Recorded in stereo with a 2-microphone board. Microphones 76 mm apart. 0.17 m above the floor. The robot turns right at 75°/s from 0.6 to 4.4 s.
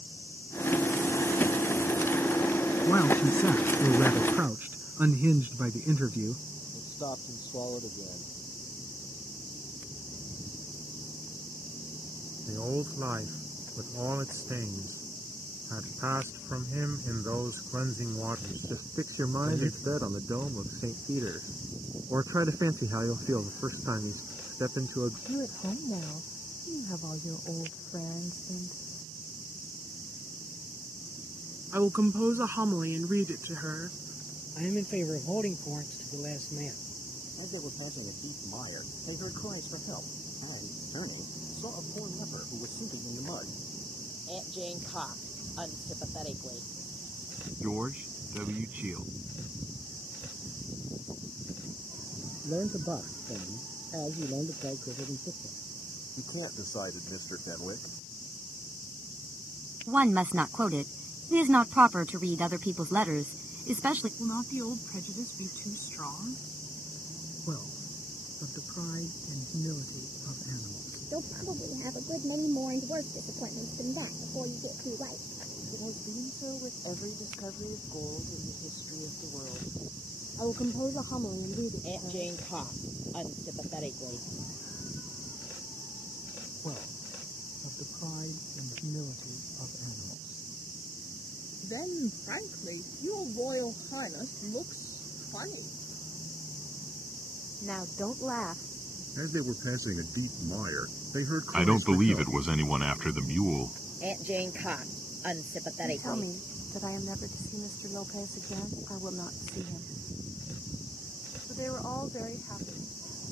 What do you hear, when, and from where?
2.9 s a man speaking: 110° left; by 6.4 s 135° right
6.7 s a man speaking: 60° left (ahead or behind)
12.5 s a man speaking: 35° right (ahead or behind)
18.7 s a man speaking: 45° right (ahead or behind)
25.3 s a woman speaking: 50° left (ahead or behind)
31.7 s a woman speaking: 30° right (ahead or behind)
34.5 s a man speaking: 15° left (ahead or behind)
37.4 s a man speaking: 70° left (ahead or behind)
44.3 s a woman speaking: 5° right (ahead or behind)
47.6 s a man speaking: 20° right (ahead or behind)
52.4 s a man speaking: 25° right (ahead or behind)
56.2 s a man speaking: 60° left (ahead or behind)
59.9 s a woman speaking: 25° right (ahead or behind)
64.2 s a woman speaking: 30° left (ahead or behind)
67.5 s a man speaking: 45° left (ahead or behind)
71.1 s a woman speaking: 45° right (ahead or behind)
75.7 s a woman speaking: 55° left (ahead or behind)
80.4 s a woman speaking: 50° left (ahead or behind)
81.8 s a woman speaking: 15° left (ahead or behind)
86.6 s a man speaking: 65° left (ahead or behind)
91.6 s a woman speaking: 50° left (ahead or behind)
97.6 s a woman speaking: 15° left (ahead or behind)
99.2 s a man speaking: 50° right (ahead or behind)
101.5 s a man speaking: 10° right (ahead or behind)
104.0 s a woman speaking: 20° right (ahead or behind)
105.8 s a woman speaking: 40° left (ahead or behind)
111.5 s a woman speaking: 40° left (ahead or behind)